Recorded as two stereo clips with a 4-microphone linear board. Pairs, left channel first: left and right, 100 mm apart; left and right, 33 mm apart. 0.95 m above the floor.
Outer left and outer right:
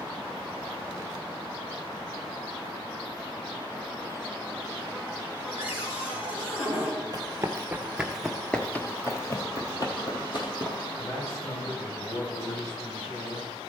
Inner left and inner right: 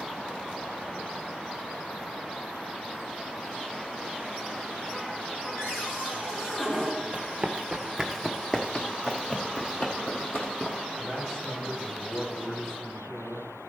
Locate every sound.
5.6 s a cupboard door: 70° left (ahead or behind), 4 m
7.1 s running footsteps: 35° right (ahead or behind), 1.1 m; by 10.9 s 50° left (ahead or behind), 2 m
11.0 s a man speaking: 30° left (ahead or behind), 2.5 m